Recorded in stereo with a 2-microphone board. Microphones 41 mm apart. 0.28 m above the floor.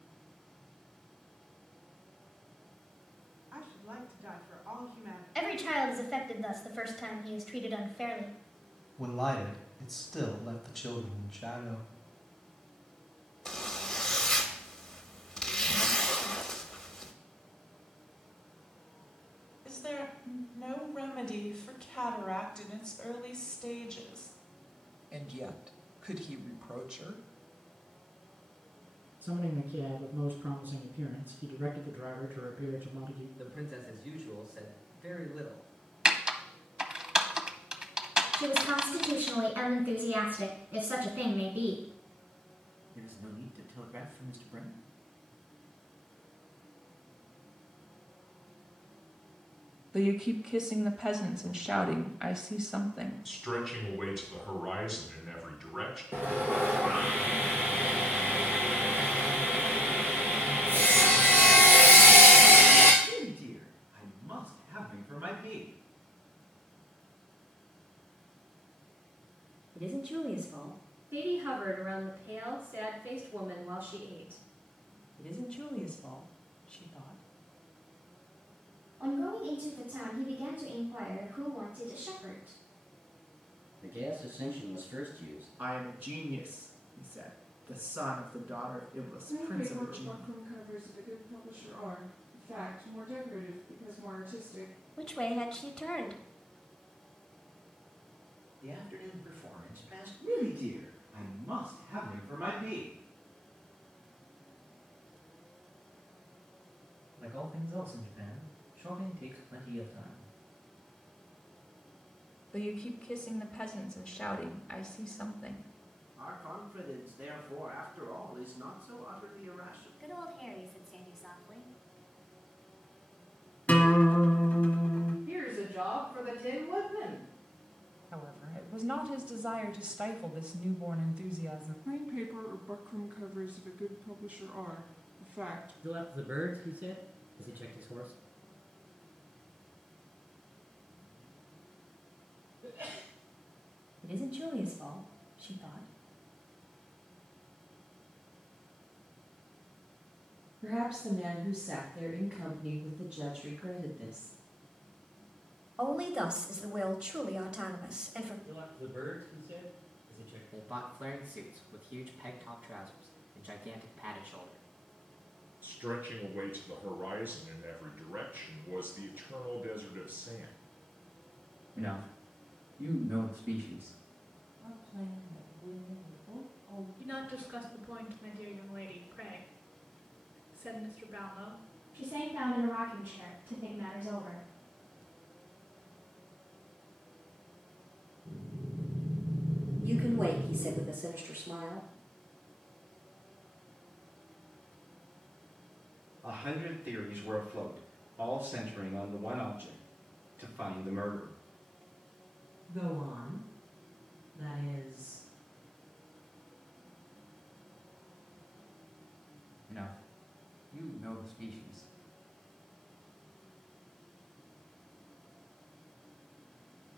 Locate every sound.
3.5 s a woman speaking: 55° right (ahead or behind), 2.5 m
5.3 s a woman speaking: centre (ahead or behind), 1.5 m
9.0 s a man speaking: centre (ahead or behind), 1.4 m
13.4 s a zipper: 10° left (ahead or behind), 0.9 m
19.6 s a woman speaking: 15° left (ahead or behind), 1.5 m
25.1 s a woman speaking: 20° right (ahead or behind), 1.0 m
29.2 s a man speaking: 60° right (ahead or behind), 3 m
33.4 s a man speaking: 20° right (ahead or behind), 2 m
36.0 s typing on a keyboard: 20° right (ahead or behind), 0.6 m
38.3 s a woman speaking: 50° right (ahead or behind), 3 m
43.0 s a man speaking: 55° right (ahead or behind), 1.8 m
49.9 s a woman speaking: 15° right (ahead or behind), 1.2 m
53.2 s a man speaking: 10° right (ahead or behind), 3 m
56.1 s sawing: 65° right (ahead or behind), 2 m
63.0 s a man speaking: 60° right (ahead or behind), 3.5 m
69.8 s a woman speaking: 25° right (ahead or behind), 2.5 m
71.1 s a woman speaking: 70° right (ahead or behind), 3.5 m
75.2 s a woman speaking: 20° left (ahead or behind), 1.7 m
79.0 s a woman speaking: 55° right (ahead or behind), 2.0 m
83.8 s a man speaking: 65° right (ahead or behind), 4 m
85.6 s a man speaking: 55° right (ahead or behind), 2.5 m
89.3 s a woman speaking: 65° right (ahead or behind), 4 m
95.0 s a woman speaking: 5° left (ahead or behind), 1.2 m
98.6 s a man speaking: 65° right (ahead or behind), 4 m
100.2 s a man speaking: 70° right (ahead or behind), 3.5 m
107.2 s a man speaking: 60° right (ahead or behind), 3.5 m
112.5 s a woman speaking: 15° left (ahead or behind), 0.9 m
116.2 s a man speaking: 60° right (ahead or behind), 3 m
120.0 s a woman speaking: 5° right (ahead or behind), 1.6 m
123.7 s a guitar: 35° left (ahead or behind), 1.2 m
125.3 s a woman speaking: 60° right (ahead or behind), 2 m
128.1 s a woman speaking: 35° right (ahead or behind), 1.1 m
131.8 s a woman speaking: 45° right (ahead or behind), 1.8 m
135.8 s a man speaking: 50° right (ahead or behind), 2.5 m
142.6 s a sneeze: 75° right (ahead or behind), 5 m
144.0 s a woman speaking: 40° right (ahead or behind), 1.6 m
150.6 s a woman speaking: 30° right (ahead or behind), 2.5 m
155.8 s a woman speaking: 25° right (ahead or behind), 1.1 m
158.4 s a man speaking: 75° right (ahead or behind), 5 m
160.5 s a man speaking: 45° right (ahead or behind), 2 m
165.6 s a man speaking: 60° right (ahead or behind), 3.5 m
171.8 s a man speaking: 60° right (ahead or behind), 3 m
174.6 s a woman speaking: 45° right (ahead or behind), 2 m
177.0 s a woman speaking: 50° right (ahead or behind), 3 m
181.9 s a woman speaking: 70° right (ahead or behind), 4 m
188.2 s breathing: 50° right (ahead or behind), 2 m
189.8 s a woman speaking: 75° right (ahead or behind), 3.5 m
196.2 s a man speaking: 70° right (ahead or behind), 3.5 m
202.7 s a woman speaking: 65° right (ahead or behind), 3.5 m
209.7 s a man speaking: centre (ahead or behind), 1.5 m